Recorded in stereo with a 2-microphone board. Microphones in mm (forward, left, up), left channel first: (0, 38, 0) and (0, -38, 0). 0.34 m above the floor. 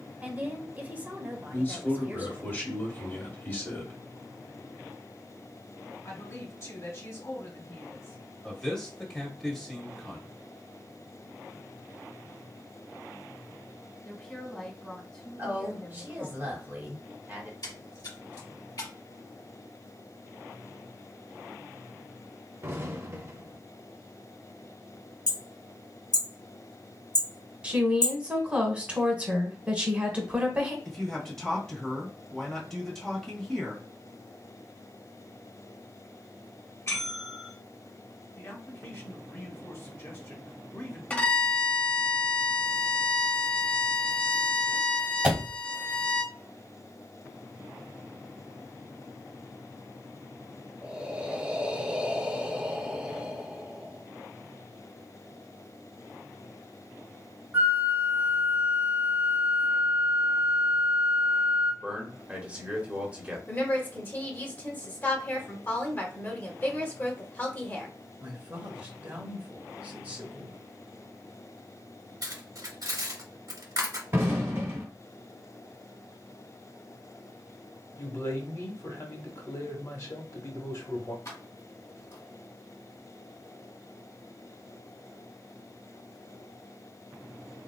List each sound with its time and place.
0.2 s a woman speaking: 25° right (ahead or behind), 0.9 m
1.5 s a man speaking: 30° left (ahead or behind), 1.7 m
6.0 s a woman speaking: 40° left (ahead or behind), 1.7 m
8.4 s a man speaking: 10° left (ahead or behind), 1.4 m
14.1 s a woman speaking: 10° left (ahead or behind), 1.4 m
15.4 s a woman speaking: 30° right (ahead or behind), 2 m
17.6 s a splash: 55° left (ahead or behind), 0.9 m
22.6 s an explosion: 35° right (ahead or behind), 0.7 m
25.3 s hammering: 60° left (ahead or behind), 0.5 m
27.6 s a woman speaking: 15° right (ahead or behind), 1.0 m
30.9 s a man speaking: 5° left (ahead or behind), 1.5 m
36.9 s a bell: 40° left (ahead or behind), 1.9 m
38.4 s a man speaking: 35° left (ahead or behind), 1.1 m
41.1 s a violin: 20° left (ahead or behind), 0.6 m
45.2 s a door slam: 15° right (ahead or behind), 0.7 m
50.8 s breathing: 15° right (ahead or behind), 0.6 m
57.5 s a flute: 25° right (ahead or behind), 0.8 m
61.8 s a man speaking: 15° right (ahead or behind), 1.1 m
63.5 s a woman speaking: 25° left (ahead or behind), 1.0 m
68.2 s a man speaking: 20° right (ahead or behind), 0.9 m
72.2 s cutlery clinking: 50° right (ahead or behind), 0.7 m
74.1 s an explosion: 35° right (ahead or behind), 1.7 m
78.0 s a man speaking: 45° left (ahead or behind), 1.1 m
81.2 s keys jangling: 40° left (ahead or behind), 1.7 m